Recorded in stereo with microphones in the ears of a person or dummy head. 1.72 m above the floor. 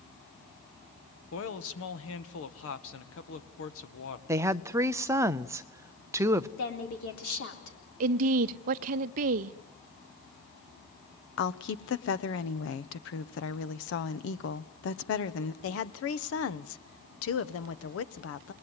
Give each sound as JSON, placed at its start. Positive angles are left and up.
{"t": 1.3, "sound": "a man speaking", "side_deg": 85, "distance_m": 1.9}
{"t": 4.3, "sound": "a woman speaking", "side_deg": -15, "distance_m": 0.6}
{"t": 6.6, "sound": "a woman speaking", "side_deg": 70, "distance_m": 3.5}
{"t": 8.0, "sound": "a woman speaking", "side_deg": -50, "distance_m": 0.7}
{"t": 11.4, "sound": "a woman speaking", "side_deg": 65, "distance_m": 1.1}
{"t": 15.6, "sound": "a woman speaking", "side_deg": 75, "distance_m": 1.1}